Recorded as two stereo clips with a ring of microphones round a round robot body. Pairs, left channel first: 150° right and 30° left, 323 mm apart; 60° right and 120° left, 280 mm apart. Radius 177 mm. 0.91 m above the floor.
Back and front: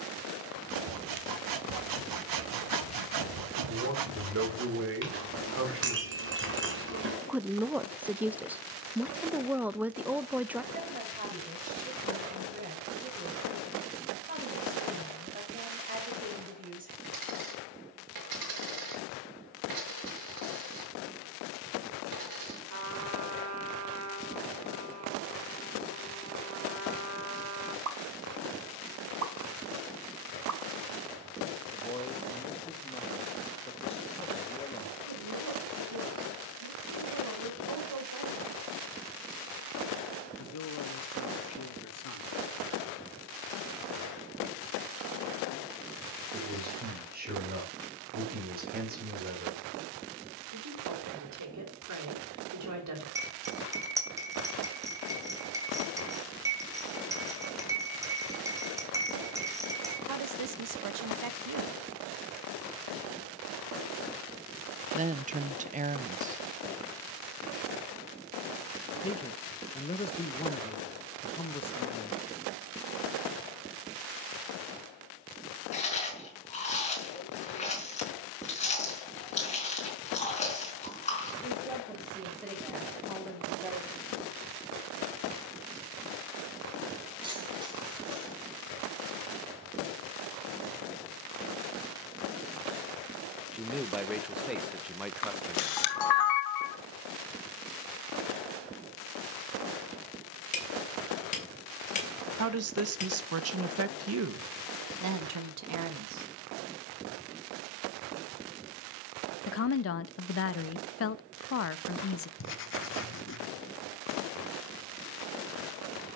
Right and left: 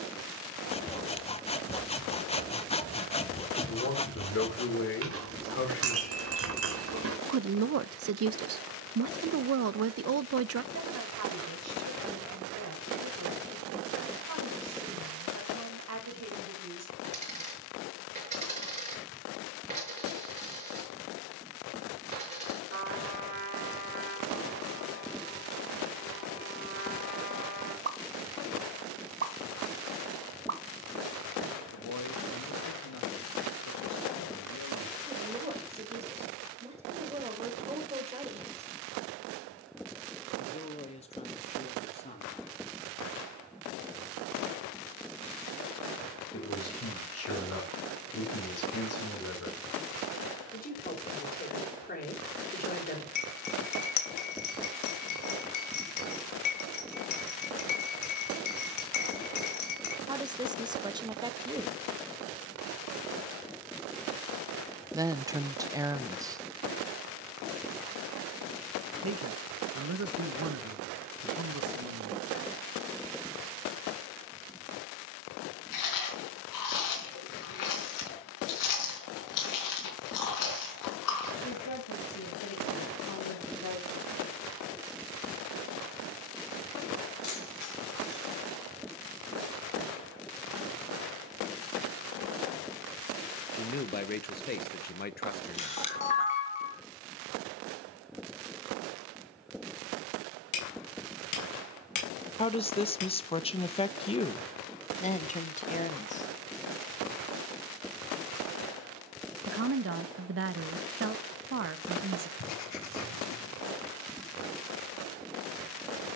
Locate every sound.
0.7 s sawing: 10° left, 1.2 m
3.7 s a man speaking: 20° right, 3 m
5.0 s a clink: 85° left, 3 m
7.3 s a woman speaking: 115° left, 0.6 m
10.7 s a woman speaking: 95° left, 4 m
17.0 s a dropped coin: 55° left, 6 m
22.7 s a trumpet: 70° left, 3.5 m
27.9 s a pop: 75° left, 1.3 m
31.7 s a man speaking: 80° right, 1.3 m
35.0 s a woman speaking: 55° left, 5 m
40.4 s a man speaking: 125° right, 1.6 m
46.3 s a man speaking: 30° right, 4.5 m
50.5 s a woman speaking: 5° right, 4.5 m
53.1 s cutlery clinking: 50° right, 2.5 m
60.1 s a woman speaking: 45° left, 0.8 m
64.9 s a woman speaking: 60° left, 0.6 m
69.0 s a man speaking: 140° left, 1.0 m
75.7 s chewing: 80° right, 5.5 m
81.4 s a woman speaking: 55° right, 6 m
87.2 s keys jangling: 45° right, 4.5 m
93.5 s a man speaking: 55° right, 0.8 m
95.2 s a camera shutter: 130° right, 1.6 m
100.5 s hammering: 85° right, 4 m
102.4 s a woman speaking: 5° left, 0.9 m
105.0 s a woman speaking: straight ahead, 1.6 m
109.5 s a woman speaking: 165° left, 0.7 m
112.4 s writing: 100° right, 1.1 m